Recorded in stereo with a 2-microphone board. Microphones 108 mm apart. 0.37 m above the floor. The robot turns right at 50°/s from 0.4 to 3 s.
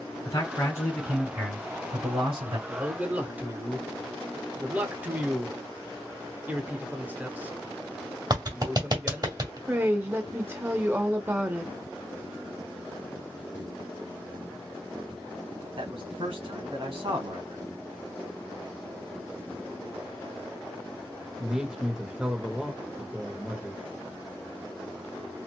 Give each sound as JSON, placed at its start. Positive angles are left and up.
{"t": 0.2, "sound": "a man speaking", "azimuth_deg": 140, "distance_m": 3.0}
{"t": 2.7, "sound": "a man speaking", "side_deg": -20, "distance_m": 0.9}
{"t": 8.3, "sound": "a clap", "side_deg": -40, "distance_m": 2.0}
{"t": 9.7, "sound": "a woman speaking", "side_deg": -20, "distance_m": 0.8}
{"t": 15.8, "sound": "a man speaking", "side_deg": -60, "distance_m": 2.5}
{"t": 21.4, "sound": "a man speaking", "side_deg": -10, "distance_m": 0.8}